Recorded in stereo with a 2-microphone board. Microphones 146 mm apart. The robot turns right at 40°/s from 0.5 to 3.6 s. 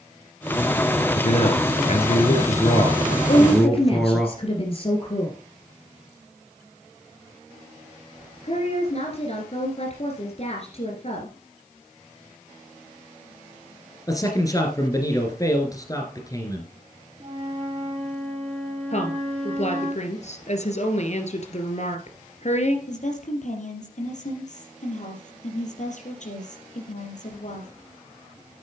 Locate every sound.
1.2 s a man speaking: 80° left, 2.5 m; by 4.3 s 175° left, 2.5 m
3.3 s a woman speaking: 50° left (ahead or behind), 2.0 m; by 5.4 s 40° left (ahead or behind), 2.0 m
8.4 s a woman speaking: 45° left (ahead or behind), 2.5 m
14.1 s a man speaking: 25° left (ahead or behind), 2 m
17.2 s a flute: 45° right (ahead or behind), 3.5 m
18.9 s a woman speaking: 55° left (ahead or behind), 1.9 m
22.9 s a woman speaking: 60° left (ahead or behind), 4 m